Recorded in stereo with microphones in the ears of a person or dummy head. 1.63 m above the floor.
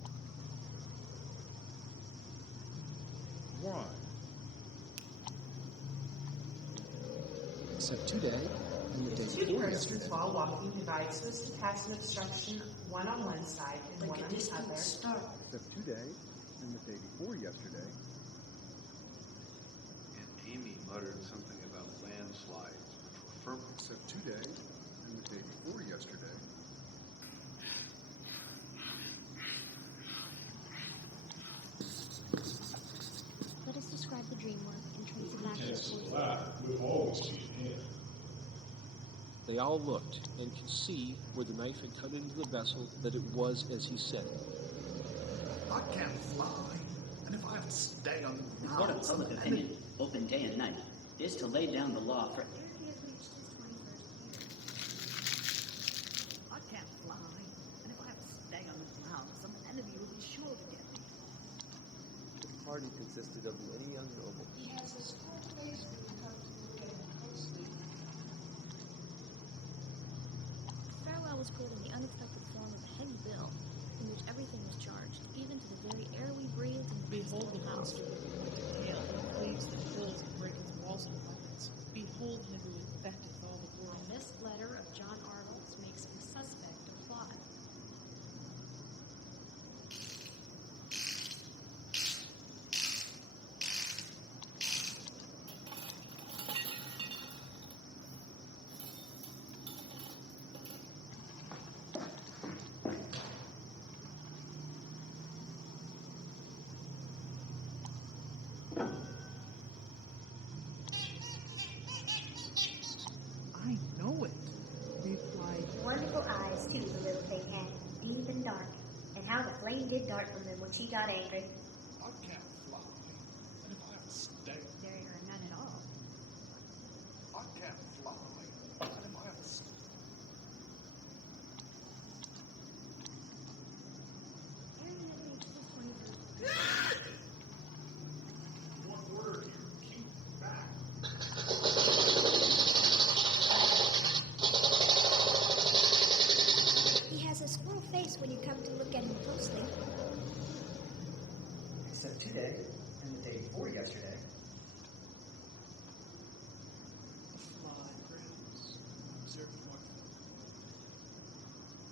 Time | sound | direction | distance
3.5 | a man speaking | 10° left (ahead or behind) | 1.8 m
5.0 | a finger snap | 60° right (ahead or behind) | 1.4 m
7.7 | a man speaking | 25° right (ahead or behind) | 0.5 m
9.1 | a woman speaking | 20° right (ahead or behind) | 7 m
14.0 | a woman speaking | 90° left | 4.5 m
15.3 | a man speaking | 10° left (ahead or behind) | 0.6 m
20.1 | a man speaking | centre (ahead or behind) | 3.5 m
23.7 | a man speaking | 65° right (ahead or behind) | 1.7 m
27.2 | a bird | 10° left (ahead or behind) | 0.7 m
31.8 | writing | 70° right (ahead or behind) | 1.2 m
33.7 | a woman speaking | 65° left (ahead or behind) | 0.6 m
35.1 | a man speaking | 55° right (ahead or behind) | 9.5 m
39.5 | a man speaking | 25° right (ahead or behind) | 0.6 m
45.7 | a man speaking | 80° right | 3 m
48.6 | a man speaking | 55° left (ahead or behind) | 3.5 m
52.5 | a woman speaking | 75° right (ahead or behind) | 3.5 m
54.3 | crumpling | 70° left (ahead or behind) | 0.8 m
56.5 | a man speaking | 50° right (ahead or behind) | 0.9 m
62.4 | a man speaking | 20° right (ahead or behind) | 1.3 m
64.5 | a woman speaking | 30° right (ahead or behind) | 9 m
70.9 | a woman speaking | 70° right (ahead or behind) | 0.9 m
77.1 | a woman speaking | 45° right (ahead or behind) | 1.5 m
83.9 | a woman speaking | 85° left | 2.5 m
89.9 | a rattle | 5° right (ahead or behind) | 7.5 m
95.5 | dishes clattering | 30° right (ahead or behind) | 1.7 m
101.5 | footsteps | centre (ahead or behind) | 4.5 m
103.1 | a gunshot | 55° right (ahead or behind) | 9.5 m
108.7 | a piano | 5° left (ahead or behind) | 1.3 m
110.9 | a squeak | 25° right (ahead or behind) | 3 m
113.5 | a woman speaking | 50° right (ahead or behind) | 0.5 m
115.8 | a woman speaking | 15° right (ahead or behind) | 4 m
122.0 | a man speaking | 40° right (ahead or behind) | 2.5 m
124.8 | a woman speaking | 55° right (ahead or behind) | 0.8 m
127.3 | a man speaking | 15° left (ahead or behind) | 3.5 m
128.8 | a door slam | 5° right (ahead or behind) | 4 m
134.8 | a woman speaking | 80° right | 1.7 m
136.4 | a scream | 65° left (ahead or behind) | 2.5 m
138.7 | a man speaking | 55° right (ahead or behind) | 6 m
141.0 | a drill | 30° right (ahead or behind) | 2.0 m
147.1 | a woman speaking | 50° right (ahead or behind) | 1.7 m
151.8 | a man speaking | 15° right (ahead or behind) | 7.5 m
157.3 | a woman speaking | 65° right (ahead or behind) | 2.5 m